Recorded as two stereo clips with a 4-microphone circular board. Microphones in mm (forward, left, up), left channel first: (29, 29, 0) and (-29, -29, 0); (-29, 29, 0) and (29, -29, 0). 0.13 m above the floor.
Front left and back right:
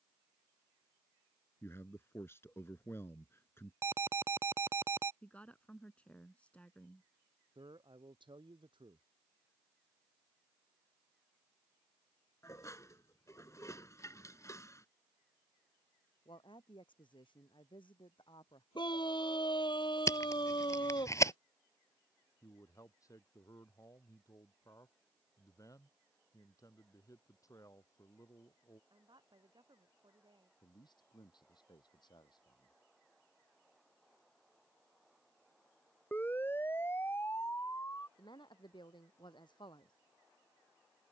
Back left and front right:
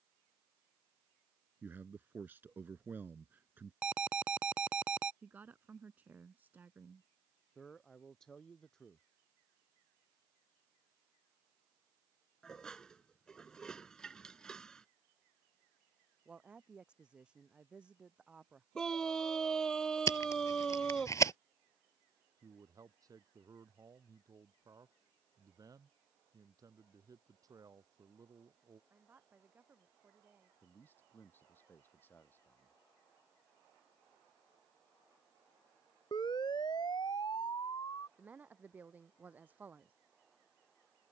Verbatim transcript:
You have the force to overwhelm. Con She got up from her chair, staggering. Sir, I will tell you the truth. While at the exposition, I visited the opera. He would help take the herd home, he told Park. Then he intended to hit the trail for little old... I'm bought by the government for today. The least glimpse of his face would satisfy me. The manner of the building was as follows.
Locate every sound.
1.6 s a man speaking: 10° left
3.8 s an alarm: 110° right
5.2 s a woman speaking: 5° right
7.5 s a man speaking: 140° right
12.4 s dishes clattering: 60° left
16.2 s a woman speaking: 35° left
18.8 s a scream: 55° left
20.1 s tape being pulled: 90° left
22.4 s a man speaking: straight ahead
28.9 s a woman speaking: 110° right
30.6 s a man speaking: 70° left
36.1 s a siren: 115° left; by 38.1 s 105° left
38.2 s a woman speaking: 25° left